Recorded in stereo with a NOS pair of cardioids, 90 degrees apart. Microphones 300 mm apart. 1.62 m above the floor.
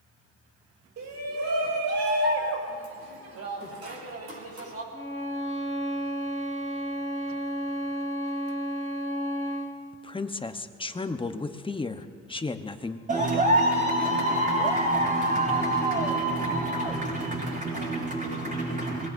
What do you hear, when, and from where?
1.0 s a shout: 65° right, 4.5 m; by 4.8 s 55° right, 8 m
4.9 s a violin: 45° right, 6.5 m
9.9 s a woman speaking: 15° left, 0.9 m
13.1 s a clap: 25° right, 7.5 m